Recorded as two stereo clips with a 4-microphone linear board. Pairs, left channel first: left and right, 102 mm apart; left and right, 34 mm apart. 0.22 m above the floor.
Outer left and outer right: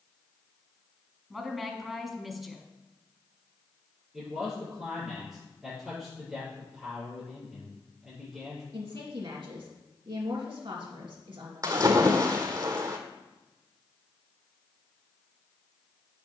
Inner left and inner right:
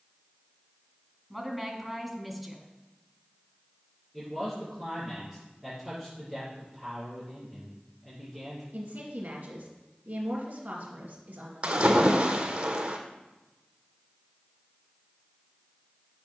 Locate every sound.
1.3 s a woman speaking: centre (ahead or behind), 1.8 m
4.1 s a man speaking: 5° right (ahead or behind), 5.5 m
8.7 s a woman speaking: 55° right (ahead or behind), 2.5 m
11.6 s a splash: 40° right (ahead or behind), 1.5 m